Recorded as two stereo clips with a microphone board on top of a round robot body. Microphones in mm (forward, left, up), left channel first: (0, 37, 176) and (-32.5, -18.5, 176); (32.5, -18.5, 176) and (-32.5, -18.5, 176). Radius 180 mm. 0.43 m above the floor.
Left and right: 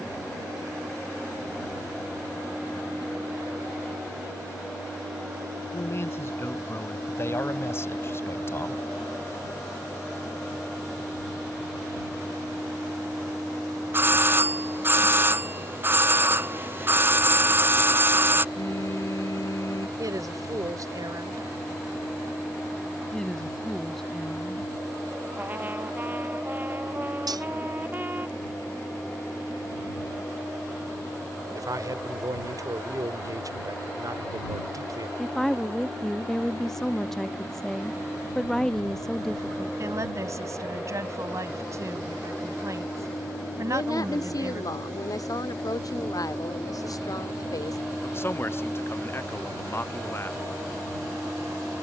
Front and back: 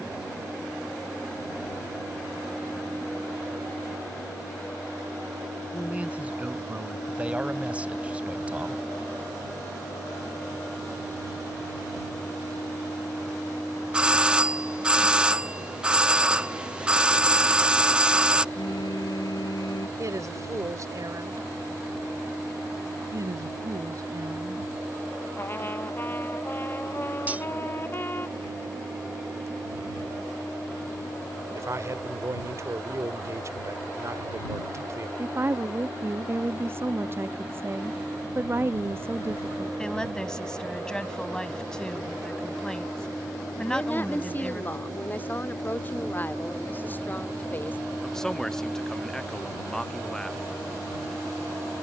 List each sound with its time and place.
5.7 s a man speaking: 110° left; by 7.0 s 115° left
7.1 s a man speaking: 110° left
13.9 s a doorbell: 115° right
18.6 s a phone buzzing: 20° left
20.0 s a woman speaking: 145° right
23.1 s a woman speaking: 145° left
25.4 s a trumpet: 55° right
27.3 s cutlery clinking: 110° right
31.6 s a man speaking: 140° right
35.2 s a woman speaking: 140° left
39.8 s a woman speaking: 80° right
43.7 s a woman speaking: 60° left
48.0 s a man speaking: 80° left